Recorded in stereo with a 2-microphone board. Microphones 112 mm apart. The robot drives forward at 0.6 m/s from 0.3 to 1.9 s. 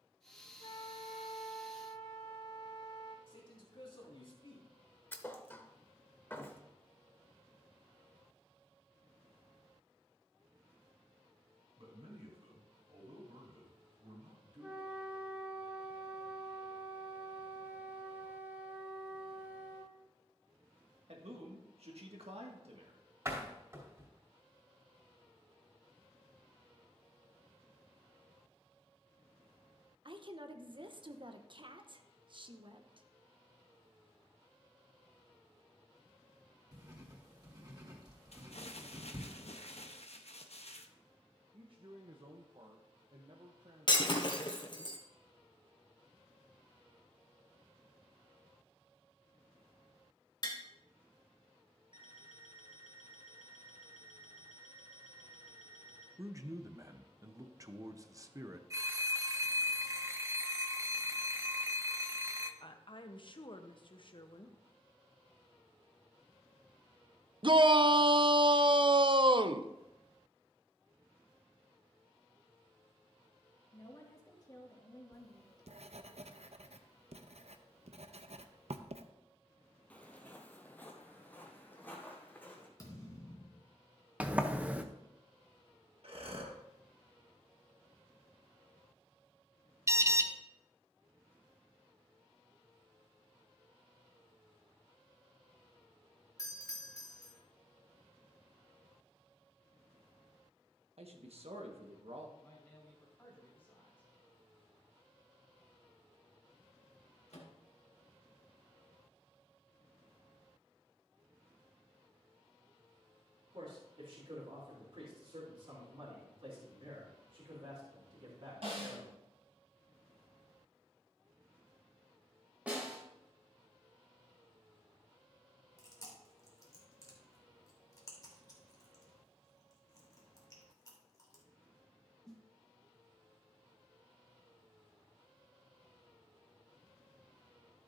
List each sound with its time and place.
0.6 s a flute: 65° left (ahead or behind), 1.4 m; by 3.2 s 75° left (ahead or behind), 1.4 m
3.3 s a man speaking: 50° left (ahead or behind), 2.5 m
5.1 s a thud: 20° left (ahead or behind), 0.9 m
11.8 s a man speaking: 70° right (ahead or behind), 3.5 m
14.6 s a flute: 15° right (ahead or behind), 1.7 m
21.1 s a man speaking: 65° right (ahead or behind), 1.8 m
23.2 s a door slam: 25° right (ahead or behind), 4 m
30.1 s a woman speaking: 50° right (ahead or behind), 0.8 m
36.7 s writing: 40° right (ahead or behind), 4 m
38.3 s crumpling: 70° left (ahead or behind), 0.9 m
41.5 s a man speaking: 50° right (ahead or behind), 0.8 m
43.9 s breaking glass: 45° left (ahead or behind), 1.9 m
50.4 s tapping: 40° left (ahead or behind), 1.5 m
51.9 s an alarm clock: 75° left (ahead or behind), 3 m
56.2 s a man speaking: 30° right (ahead or behind), 0.7 m
58.7 s a phone ringing: 30° right (ahead or behind), 0.8 m
62.6 s a woman speaking: 50° left (ahead or behind), 0.8 m
67.4 s a shout: 45° right (ahead or behind), 0.5 m
73.7 s a woman speaking: 35° left (ahead or behind), 1.9 m
75.1 s writing: 70° right (ahead or behind), 0.6 m
79.9 s footsteps: 15° left (ahead or behind), 1.3 m
82.8 s a thud: 30° left (ahead or behind), 2.5 m
84.2 s a sliding door: 15° right (ahead or behind), 0.7 m
86.0 s breathing: 60° right (ahead or behind), 1.4 m
89.9 s an alarm: 25° right (ahead or behind), 0.6 m
96.4 s a doorbell: 35° left (ahead or behind), 1.8 m
101.0 s a man speaking: 65° right (ahead or behind), 1.3 m
102.4 s a man speaking: 20° left (ahead or behind), 5 m
107.3 s a microwave: 80° left, 1.6 m
113.5 s a man speaking: 55° right (ahead or behind), 3.5 m
118.6 s a snare drum: 60° right (ahead or behind), 4.5 m
122.7 s a snare drum: 15° right (ahead or behind), 4.5 m
125.8 s chewing: 35° left (ahead or behind), 2.5 m
132.2 s a snare drum: 5° left (ahead or behind), 1.3 m